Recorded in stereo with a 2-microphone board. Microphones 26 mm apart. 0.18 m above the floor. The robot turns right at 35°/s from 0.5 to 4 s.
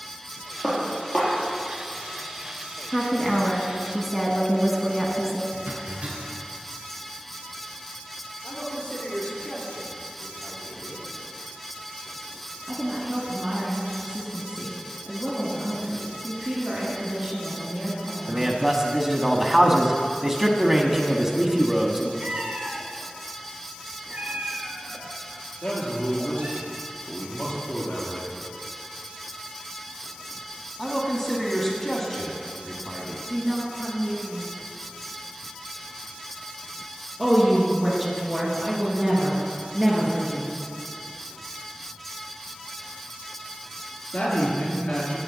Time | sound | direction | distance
0.6 | dishes clattering | 5° left (ahead or behind) | 3.5 m
2.9 | a woman speaking | 145° left | 1.6 m
5.5 | a zipper | 65° right (ahead or behind) | 4 m
8.4 | a man speaking | 65° left (ahead or behind) | 3 m
12.7 | a woman speaking | 40° right (ahead or behind) | 2.0 m
18.3 | a man speaking | 15° right (ahead or behind) | 1.0 m
22.2 | a cat meowing | 55° right (ahead or behind) | 1.3 m
25.6 | a man speaking | 60° left (ahead or behind) | 3 m
30.8 | a man speaking | 15° left (ahead or behind) | 1.2 m
33.3 | a woman speaking | 5° right (ahead or behind) | 3 m
37.2 | a woman speaking | 5° right (ahead or behind) | 3 m
44.1 | a woman speaking | 55° left (ahead or behind) | 2.5 m